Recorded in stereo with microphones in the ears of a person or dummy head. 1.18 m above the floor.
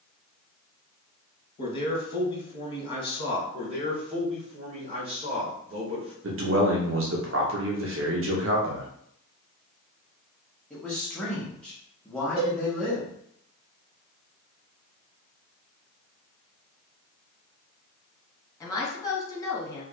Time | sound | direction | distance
1.6 | a man speaking | 30° left (ahead or behind) | 1.5 m
3.5 | a man speaking | 25° right (ahead or behind) | 1.2 m
6.2 | a man speaking | 60° right (ahead or behind) | 0.9 m
10.7 | a man speaking | 5° left (ahead or behind) | 1.0 m
12.4 | a cowbell | centre (ahead or behind) | 1.4 m
18.6 | a woman speaking | 20° left (ahead or behind) | 1.5 m